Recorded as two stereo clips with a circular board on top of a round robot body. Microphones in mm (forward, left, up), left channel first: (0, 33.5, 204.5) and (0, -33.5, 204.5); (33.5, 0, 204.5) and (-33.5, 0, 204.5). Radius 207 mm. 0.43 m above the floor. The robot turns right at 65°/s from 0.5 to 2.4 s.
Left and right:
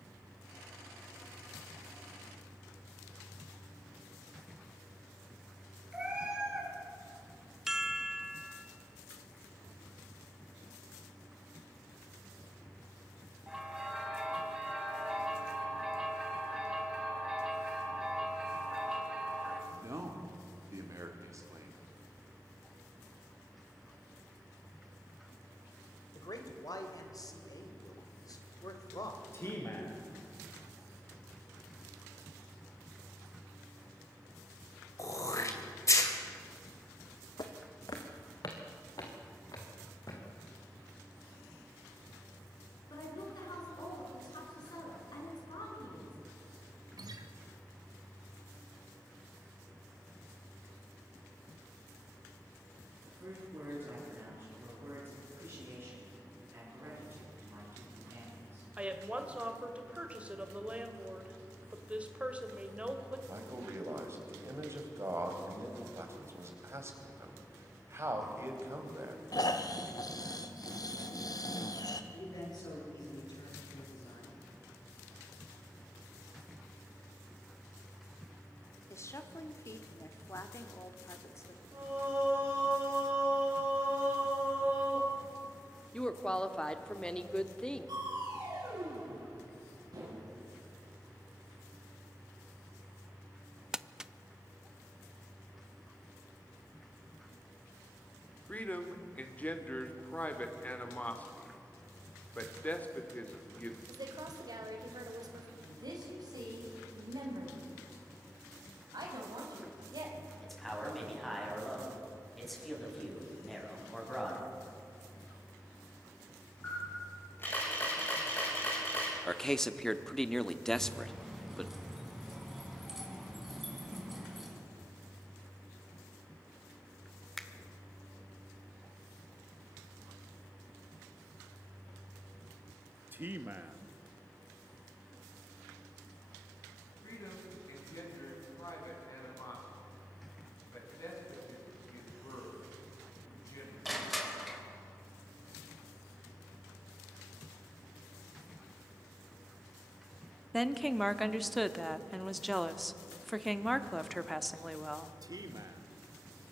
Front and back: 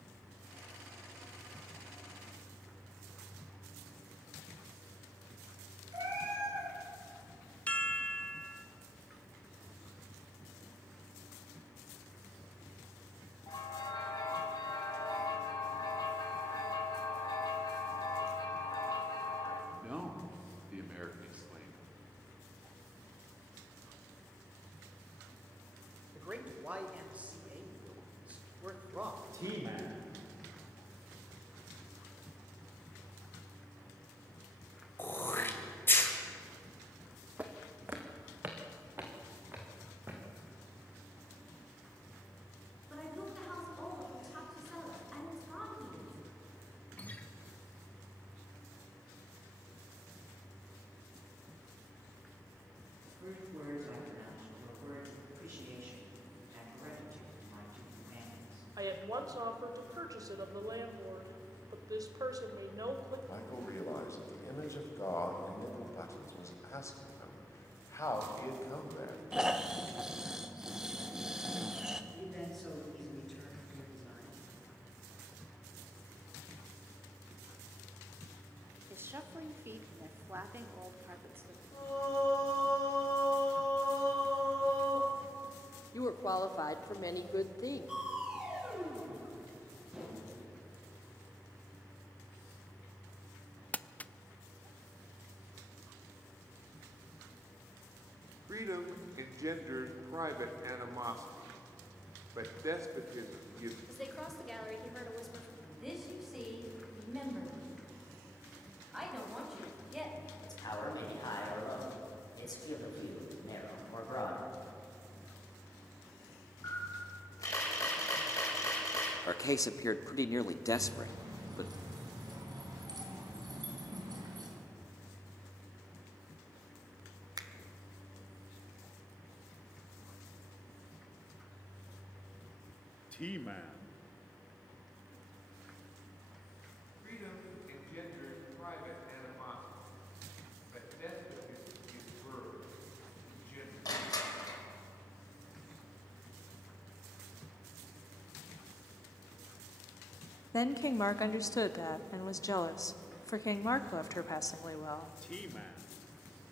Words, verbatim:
Y M C A buildings were robbed. T-Man. But I built the house over from top to cellar, and it's fine. First words I pronounced were words of appreciation and gratitude to my two companions. I at once offered to purchase it of the landlord, but this person made no quick. Michael realized that the image of God on the nickel buttons was asking him how he had come there. You then so easily turned to your design. His shuffling feet and their flapping old carpet slippers. Oh! You were qualified for many good things. Freedom engenders private animosity, but despotism gives. As they crossed the gallery, he heard a whisper. This, you see, remember. I don't want you yet. Its power may be high or low. Its field of view, narrow or broad. Our case appeared pretty nearly desperate, but T-Man. Freedom engenders private animosity, but despotism gives birth to gender. Then King Mark understood that and was jealous, for King Mark loved her passingly well. T-Man.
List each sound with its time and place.
5.9 s a cat meowing: 165° right, 5.5 m
7.7 s a chime: 15° right, 1.1 m
13.5 s a bell: 10° right, 3 m
19.7 s a man speaking: 115° right, 2.5 m
26.1 s a man speaking: 110° left, 3 m
29.3 s a man speaking: 140° left, 2.5 m
35.0 s throat clearing: 55° left, 2.5 m
37.4 s footsteps: 115° left, 2.0 m; by 40.2 s 120° left, 5 m
42.9 s a woman speaking: 90° left, 6.5 m
47.0 s a guitar: 70° right, 1.2 m
53.0 s a man speaking: 140° right, 8 m
58.8 s a woman speaking: 160° right, 2.5 m
63.3 s a man speaking: 40° right, 3.5 m
69.3 s snoring: 100° left, 1.6 m
72.1 s a man speaking: 85° left, 8.5 m
78.9 s a woman speaking: 130° left, 2.0 m
81.7 s singing: 30° right, 4.5 m
85.9 s a woman speaking: 15° left, 1.6 m
87.9 s crushing: 105° right, 8 m
93.7 s crumpling: 25° right, 0.8 m
98.5 s a man speaking: 155° left, 2 m
103.9 s a woman speaking: 90° right, 2.5 m
105.6 s a woman speaking: 95° right, 3.5 m
110.4 s a man speaking: 5° left, 6 m
116.6 s a camera shutter: 35° left, 7 m
119.2 s a man speaking: 10° left, 1.2 m
120.6 s keys jangling: 175° right, 4 m
127.4 s a finger snap: 175° left, 1.5 m
133.1 s a man speaking: 60° right, 1.2 m
137.0 s a man speaking: 60° left, 6.5 m
143.8 s crushing: straight ahead, 3.5 m
150.5 s a woman speaking: straight ahead, 1.3 m
155.2 s a man speaking: 75° right, 1.7 m